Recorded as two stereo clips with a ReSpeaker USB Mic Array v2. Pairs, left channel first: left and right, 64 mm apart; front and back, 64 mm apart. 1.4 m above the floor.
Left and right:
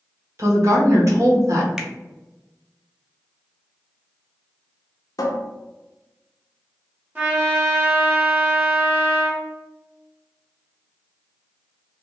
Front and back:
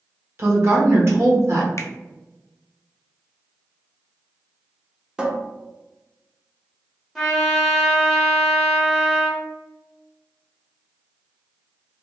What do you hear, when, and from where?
0.4 s a woman speaking: 130° right, 1.1 m
1.8 s a finger snap: 10° right, 0.5 m
5.2 s a cupboard door: 105° left, 0.5 m
7.2 s a trumpet: 100° right, 1.0 m